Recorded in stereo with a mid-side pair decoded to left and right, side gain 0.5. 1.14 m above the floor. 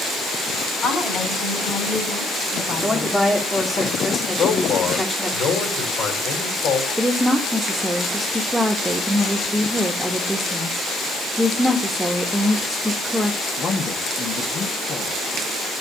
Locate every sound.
0.8 s a woman speaking: 60° left, 4.5 m
2.8 s a woman speaking: 20° left, 2.5 m
4.3 s a man speaking: 60° left, 4.5 m
7.0 s a woman speaking: 5° right, 1.4 m
13.6 s a man speaking: 55° left, 1.7 m